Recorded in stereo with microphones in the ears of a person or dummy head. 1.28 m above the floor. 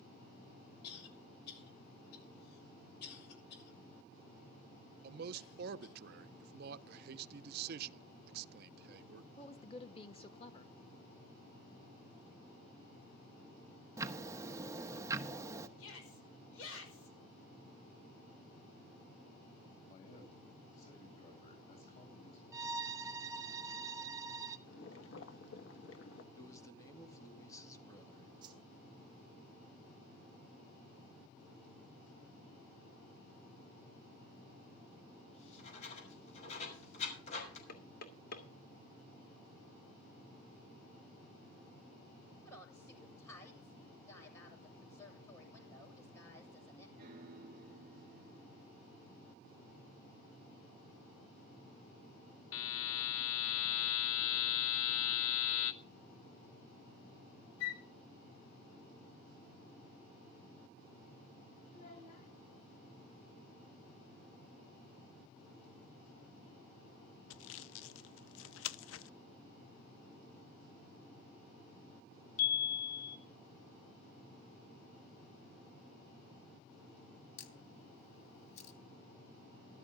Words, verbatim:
A most arbitrary, if not a hasty decision, exclaimed Hayward. What was the good of being so clever? Yes! Yes! My head, saving driver, as common as it was the name of Louise's brother. Put on a suit of tights, dive out of the conservatory window disguised as a ninja.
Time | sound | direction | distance
0.8 | a cough | 60° left (ahead or behind) | 6.5 m
5.0 | a man speaking | 60° right (ahead or behind) | 0.8 m
9.4 | a woman speaking | 30° left (ahead or behind) | 1.2 m
14.0 | ticking | 20° right (ahead or behind) | 0.9 m
15.8 | a shout | 85° left | 4.5 m
19.9 | a man speaking | 50° left (ahead or behind) | 8 m
22.5 | a violin | 20° right (ahead or behind) | 1.0 m
24.7 | boiling | 75° left (ahead or behind) | 1.5 m
26.4 | a man speaking | 20° left (ahead or behind) | 2.5 m
28.4 | a whoosh | 25° right (ahead or behind) | 2.5 m
35.3 | writing | 40° left (ahead or behind) | 5.5 m
37.7 | knocking | 55° left (ahead or behind) | 2 m
42.5 | a woman speaking | 15° left (ahead or behind) | 7 m
47.0 | a piano | 50° right (ahead or behind) | 3 m
52.5 | a buzzer | 85° left | 1.0 m
57.6 | a flute | 65° left (ahead or behind) | 1.7 m
61.7 | a child speaking | 40° left (ahead or behind) | 7 m
67.3 | sawing | 70° left (ahead or behind) | 0.6 m
72.4 | a chime | 45° left (ahead or behind) | 4 m
77.4 | a camera shutter | 40° left (ahead or behind) | 2.5 m